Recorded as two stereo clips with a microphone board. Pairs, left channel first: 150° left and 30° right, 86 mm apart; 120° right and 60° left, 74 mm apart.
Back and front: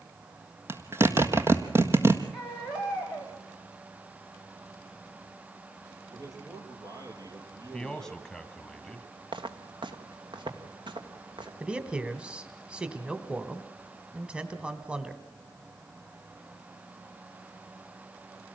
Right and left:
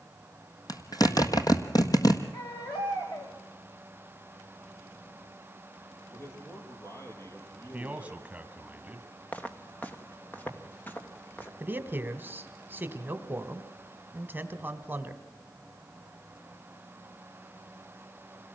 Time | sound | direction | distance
0.7 | a zipper | 90° right | 1.5 m
2.3 | a baby crying | 125° right | 6 m
6.1 | a man speaking | 70° right | 5 m
7.7 | a man speaking | 80° left | 1.1 m
9.3 | footsteps | 50° right | 1.5 m
11.6 | a man speaking | 35° left | 1.1 m